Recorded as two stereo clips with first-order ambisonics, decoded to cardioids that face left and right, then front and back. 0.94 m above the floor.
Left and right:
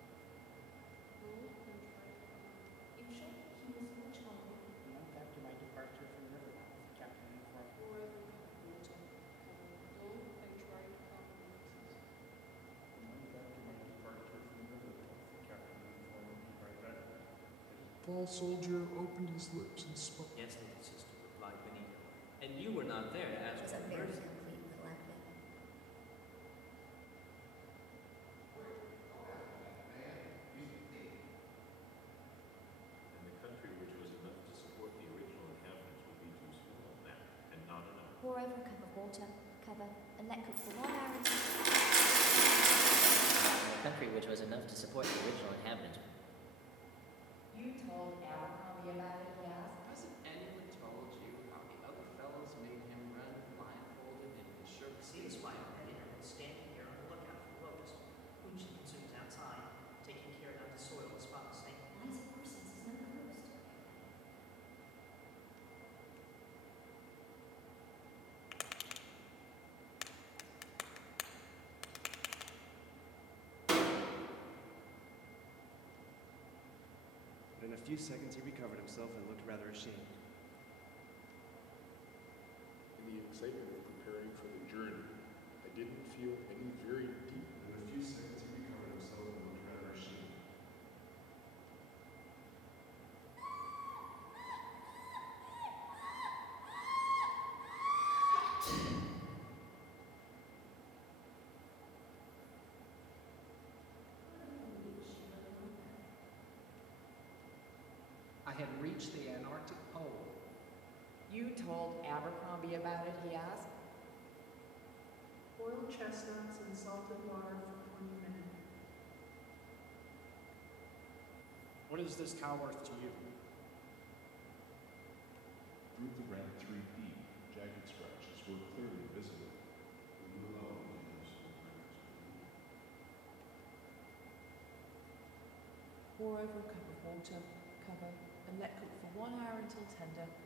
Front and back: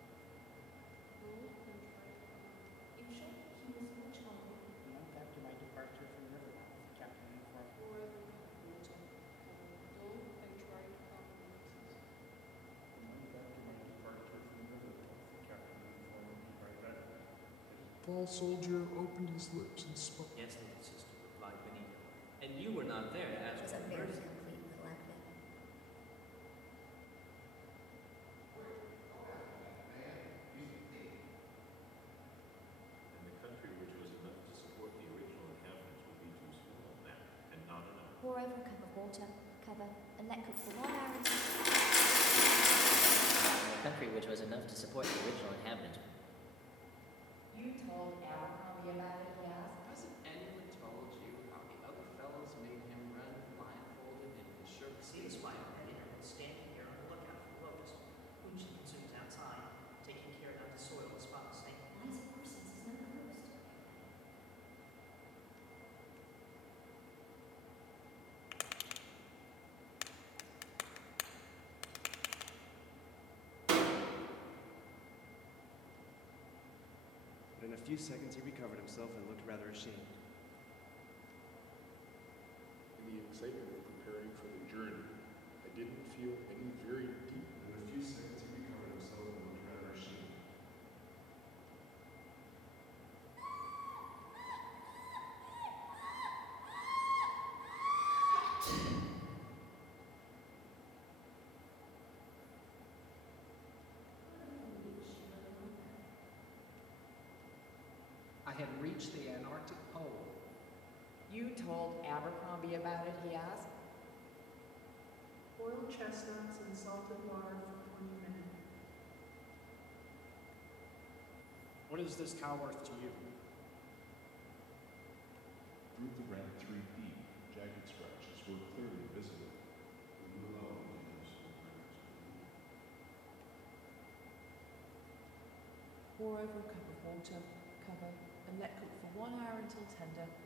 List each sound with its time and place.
1.2 s a woman speaking: 115° right, 1.1 m; by 2.9 s 145° right, 2.5 m
3.0 s a woman speaking: 155° right, 3 m
4.8 s a man speaking: 40° right, 1.3 m
7.8 s a woman speaking: 140° left, 1.9 m
9.9 s a woman speaking: 55° right, 1.7 m
13.0 s a man speaking: 175° right, 2 m
18.0 s a man speaking: 35° right, 0.8 m
20.4 s a man speaking: 130° left, 1.3 m
23.5 s a woman speaking: 55° right, 1.3 m
28.5 s a man speaking: 160° right, 5 m
33.1 s a man speaking: 170° left, 1.9 m
38.2 s a woman speaking: 145° right, 0.9 m
40.5 s a dropped coin: 90° right, 3 m
43.6 s a man speaking: 95° right, 0.8 m
45.0 s a snare drum: 80° right, 1.9 m
47.5 s a woman speaking: 165° right, 5 m
49.9 s a woman speaking: 80° right, 1.9 m
55.0 s a man speaking: 155° right, 3 m
61.9 s a woman speaking: 130° right, 5.5 m
68.5 s tapping: 25° left, 0.5 m
73.7 s a door slam: 155° right, 1.1 m
77.6 s a man speaking: 55° right, 0.6 m
83.0 s a man speaking: 120° left, 1.2 m
87.6 s a man speaking: 100° right, 4.5 m
93.4 s a scream: 140° right, 2.5 m
98.3 s a sneeze: straight behind, 3 m
104.3 s a woman speaking: 100° right, 5.5 m
108.5 s a man speaking: 90° right, 1.0 m
111.3 s a woman speaking: 65° right, 1.1 m
115.6 s a woman speaking: 145° right, 3 m
121.9 s a man speaking: 85° right, 1.1 m
126.0 s a man speaking: 130° right, 1.0 m
130.2 s a man speaking: 110° right, 5 m
136.2 s a woman speaking: 135° right, 0.8 m